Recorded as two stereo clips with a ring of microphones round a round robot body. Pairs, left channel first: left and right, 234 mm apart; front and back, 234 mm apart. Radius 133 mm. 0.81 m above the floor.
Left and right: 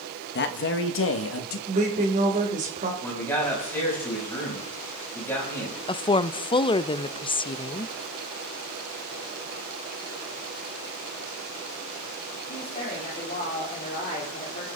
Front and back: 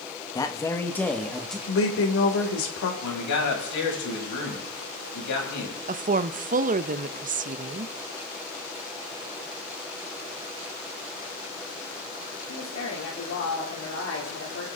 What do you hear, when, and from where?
0.3 s a man speaking: 70° left, 1.3 m; by 1.6 s 90° left, 1.9 m
1.7 s a woman speaking: 25° right, 2.5 m
3.0 s a man speaking: 10° left, 6 m
5.9 s a woman speaking: 150° left, 0.6 m
12.5 s a woman speaking: 35° left, 2.5 m